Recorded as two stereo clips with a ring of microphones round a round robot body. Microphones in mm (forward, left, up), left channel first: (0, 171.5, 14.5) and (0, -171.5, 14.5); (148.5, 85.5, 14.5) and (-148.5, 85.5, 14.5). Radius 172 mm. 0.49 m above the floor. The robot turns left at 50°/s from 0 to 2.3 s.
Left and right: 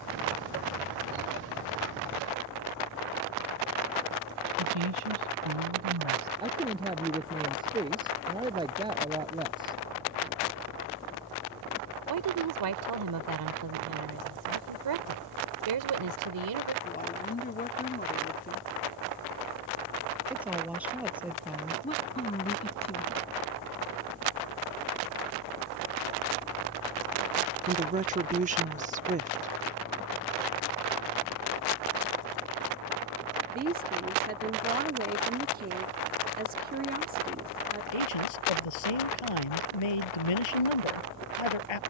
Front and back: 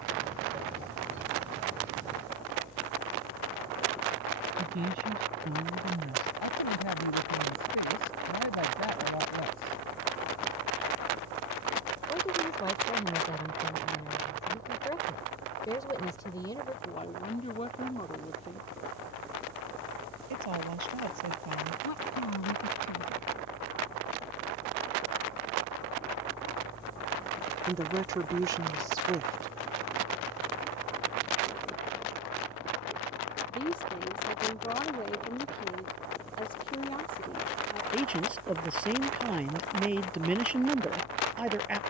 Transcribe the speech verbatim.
Okay, she's cool as a mouse. I couldn't have you with me in space, but I like that a lot less. Why did his wife tell him that that unpleasant letter was a sign of his birthday? Bears witness to the universe. Oh, I wonder what her mother would think. It's all washed out, said Fanny. Well, we'll leave it to it. And the retribution was swift. These things had been brought away from the cube as curiosities. Agents of the same kind may diminish in number, either at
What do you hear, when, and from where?
4.6 s a woman speaking: 115° right
6.4 s a woman speaking: 10° right
12.1 s a woman speaking: 75° right
16.9 s a woman speaking: 50° left
20.3 s a woman speaking: 175° right
21.8 s a woman speaking: 15° left
27.7 s a woman speaking: 115° right
33.5 s a woman speaking: 55° right
37.9 s a man speaking: 95° left